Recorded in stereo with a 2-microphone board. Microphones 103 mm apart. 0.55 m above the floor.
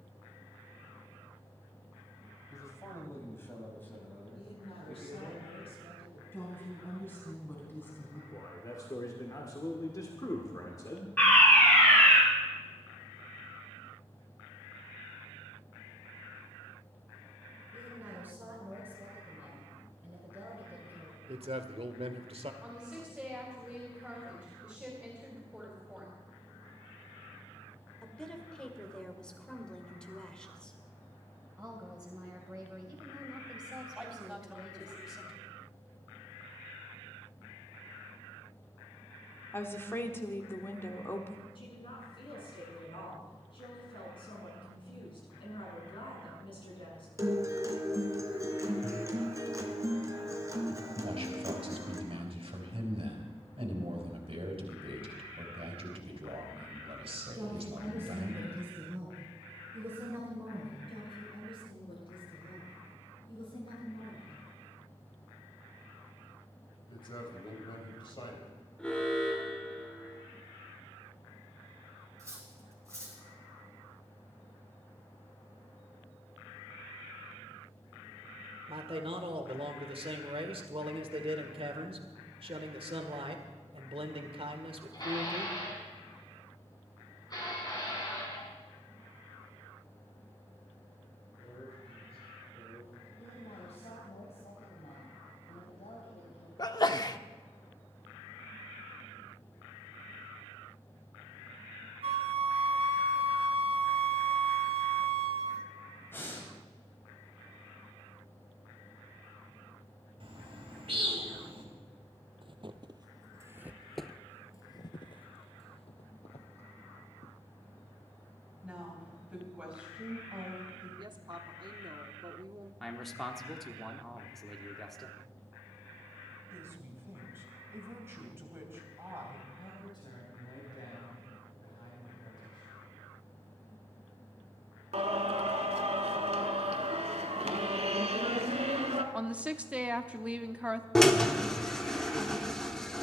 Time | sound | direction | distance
2.5 | a man speaking | 30° left (ahead or behind) | 3 m
4.3 | a woman speaking | 60° left (ahead or behind) | 6 m
6.3 | a woman speaking | 20° left (ahead or behind) | 4 m
8.3 | a man speaking | 30° left (ahead or behind) | 1.9 m
11.2 | a fire alarm | 15° left (ahead or behind) | 6 m
17.7 | a woman speaking | 15° right (ahead or behind) | 7 m
21.3 | a man speaking | 65° right (ahead or behind) | 1.4 m
22.6 | a woman speaking | 10° right (ahead or behind) | 3.5 m
28.0 | a woman speaking | 10° left (ahead or behind) | 2.0 m
31.6 | a woman speaking | 10° right (ahead or behind) | 2.5 m
34.0 | a man speaking | 5° right (ahead or behind) | 3.5 m
39.5 | a woman speaking | 20° left (ahead or behind) | 1.4 m
41.5 | a woman speaking | 50° left (ahead or behind) | 6.5 m
47.2 | a guitar | 30° right (ahead or behind) | 2 m
51.0 | a man speaking | 55° right (ahead or behind) | 4 m
57.3 | a woman speaking | 20° right (ahead or behind) | 7 m
60.9 | a woman speaking | 55° left (ahead or behind) | 8 m
66.9 | a man speaking | 45° left (ahead or behind) | 3.5 m
68.8 | an alarm | 10° left (ahead or behind) | 2.5 m
72.2 | cutlery clinking | 25° right (ahead or behind) | 6.5 m
78.7 | a man speaking | 60° right (ahead or behind) | 2.0 m
84.9 | dishes clattering | 35° left (ahead or behind) | 4 m
91.4 | a man speaking | 80° left | 7 m
93.2 | a woman speaking | 75° left (ahead or behind) | 3 m
96.6 | a sneeze | 40° left (ahead or behind) | 0.9 m
102.0 | a flute | 75° right (ahead or behind) | 1.2 m
106.1 | breathing | 20° left (ahead or behind) | 3 m
110.2 | a bird | 50° right (ahead or behind) | 3.5 m
112.4 | footsteps | 55° right (ahead or behind) | 1.1 m
118.6 | a woman speaking | 10° right (ahead or behind) | 4 m
121.0 | a woman speaking | 45° right (ahead or behind) | 0.9 m
122.8 | a man speaking | 5° left (ahead or behind) | 1.3 m
126.5 | a woman speaking | 20° right (ahead or behind) | 3 m
129.6 | a man speaking | 45° left (ahead or behind) | 3.5 m
134.9 | singing | 75° right (ahead or behind) | 1.2 m
139.1 | a woman speaking | 10° right (ahead or behind) | 0.7 m
140.9 | a drill | 5° left (ahead or behind) | 1.0 m